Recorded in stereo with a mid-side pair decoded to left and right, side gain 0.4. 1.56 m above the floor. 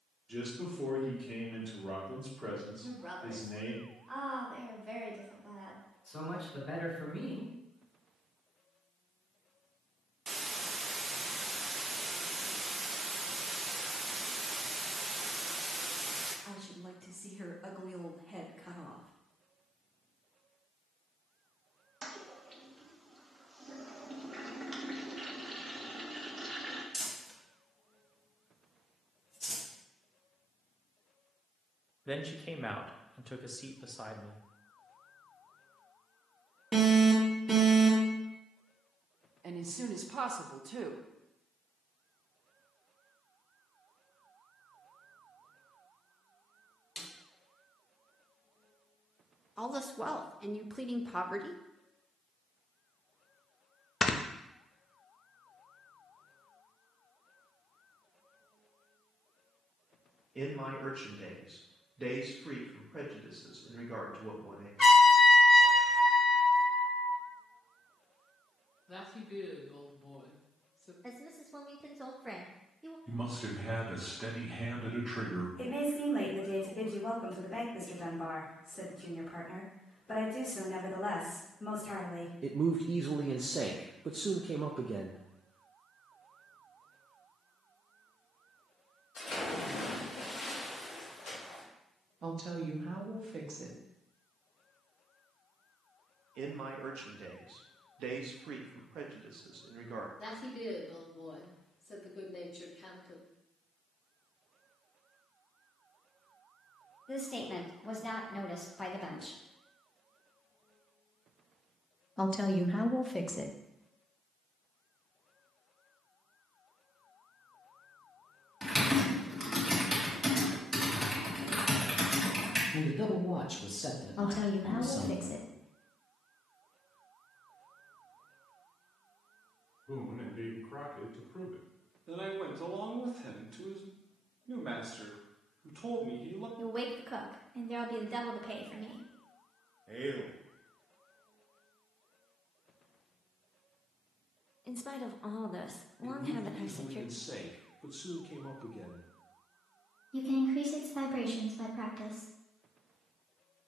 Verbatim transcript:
Just before he came into Rockland's presence, Your his brothers. name... Ah, they are very different, lad. So much the better for me. I should like to see her ugly old head cut off. Then she came out and took a seat beside me. And as soon as possible, too. All this wealth, and you pleading poverty? In my urchin days, days free from prejudices in regard to what one ate. That he did, old boy. So as Missus Wilmington's old friend, you... you must have had a steady hand at a trigger. It may seem late in the day to bid you welcome to the bank, Mister Dunbar, said the junior partner, but I do so nevertheless, most heartily. It moved easily and sank, but soon came up again. I'll tell you how we'll fix it. In my urchin days, days free from prejudices in regard... That he did, old boy, said the good-natured captain. This statement was not noticed by the bench. I'll tell you how we'll fix it. When the double watch was set, I'll tell you how we'll fix it. Boone and Davy Crockett to prove it. Then I went along with him to his new master, who told me he loved... You'll wake the cook, and there'll be the devil to pay for me. Hail. In spite of all this, long haven't I said your... sank, but soon came up again. You can increase its vibrations by practice.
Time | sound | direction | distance
0.3 | a man speaking | 10° right | 1.7 m
2.8 | a woman speaking | 15° right | 2 m
6.1 | a man speaking | 30° left | 2.5 m
10.3 | a hiss | 50° right | 0.6 m
16.4 | a woman speaking | 5° left | 1.3 m
22.0 | a toilet flushing | 30° right | 0.9 m
26.9 | crumpling | 30° left | 1.6 m
32.1 | a man speaking | straight ahead | 0.7 m
36.7 | an alarm | 20° right | 1.5 m
39.4 | a woman speaking | 60° right | 0.6 m
47.0 | a snare drum | 40° left | 0.7 m
49.6 | a woman speaking | 5° right | 0.6 m
54.0 | snoring | 35° left | 0.5 m
60.4 | a man speaking | 25° right | 1.0 m
64.8 | a trumpet | 35° left | 2.5 m
68.9 | a woman speaking | 30° left | 1.3 m
71.0 | a woman speaking | 15° right | 0.7 m
73.1 | a man speaking | 10° right | 1.4 m
75.6 | a woman speaking | 40° left | 1.7 m
82.4 | a man speaking | 45° right | 0.5 m
89.2 | a splash | 60° left | 1.2 m
92.2 | a woman speaking | 60° right | 1.1 m
96.4 | a man speaking | 70° right | 0.8 m
100.2 | a woman speaking | 50° left | 1.4 m
107.1 | a woman speaking | 25° left | 1.3 m
112.2 | a woman speaking | 20° left | 0.7 m
118.6 | typing on a keyboard | 5° right | 1.7 m
122.7 | a man speaking | 35° left | 0.9 m
124.2 | a woman speaking | 70° left | 0.8 m
129.9 | a man speaking | 35° left | 2 m
132.1 | a man speaking | 50° right | 1.1 m
136.6 | a woman speaking | 40° right | 0.8 m
139.9 | a man speaking | 35° right | 1.1 m
144.7 | a woman speaking | 30° left | 0.6 m
146.0 | a man speaking | 15° left | 1.2 m
150.1 | a woman speaking | 20° right | 1.1 m